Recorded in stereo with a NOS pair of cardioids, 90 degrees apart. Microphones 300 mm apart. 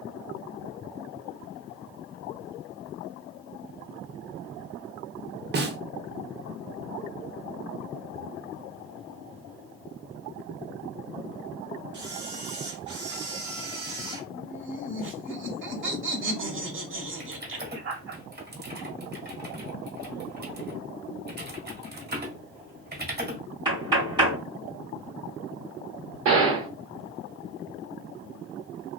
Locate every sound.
5.5 s a snare drum: 35° right, 0.6 m
11.9 s a camera shutter: 35° right, 1.3 m
14.3 s laughter: 40° right, 1.2 m
17.2 s typing on a keyboard: 35° right, 1.2 m
23.6 s knocking: 15° right, 1.2 m
26.2 s a gunshot: 50° right, 1.0 m